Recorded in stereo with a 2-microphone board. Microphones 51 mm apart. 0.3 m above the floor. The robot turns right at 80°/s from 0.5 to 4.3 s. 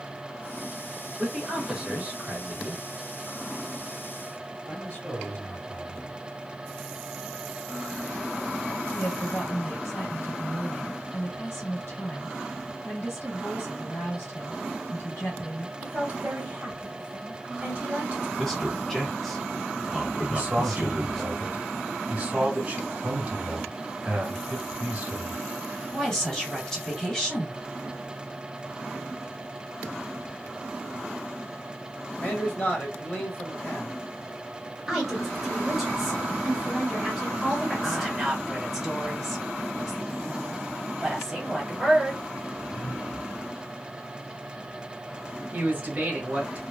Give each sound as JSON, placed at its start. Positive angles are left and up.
{"t": 1.2, "sound": "a man speaking", "azimuth_deg": 175, "distance_m": 1.0}
{"t": 4.7, "sound": "a man speaking", "side_deg": 30, "distance_m": 1.9}
{"t": 8.9, "sound": "a woman speaking", "side_deg": 45, "distance_m": 1.7}
{"t": 15.8, "sound": "a woman speaking", "side_deg": -25, "distance_m": 1.3}
{"t": 18.4, "sound": "a man speaking", "side_deg": 5, "distance_m": 0.9}
{"t": 20.3, "sound": "a man speaking", "side_deg": -25, "distance_m": 1.4}
{"t": 25.9, "sound": "a woman speaking", "side_deg": 10, "distance_m": 1.4}
{"t": 32.2, "sound": "a man speaking", "side_deg": 35, "distance_m": 1.3}
{"t": 34.9, "sound": "a woman speaking", "side_deg": -5, "distance_m": 1.3}
{"t": 37.8, "sound": "a woman speaking", "side_deg": 0, "distance_m": 1.5}
{"t": 42.5, "sound": "a whoosh", "side_deg": 60, "distance_m": 0.7}
{"t": 45.5, "sound": "a man speaking", "side_deg": -30, "distance_m": 1.5}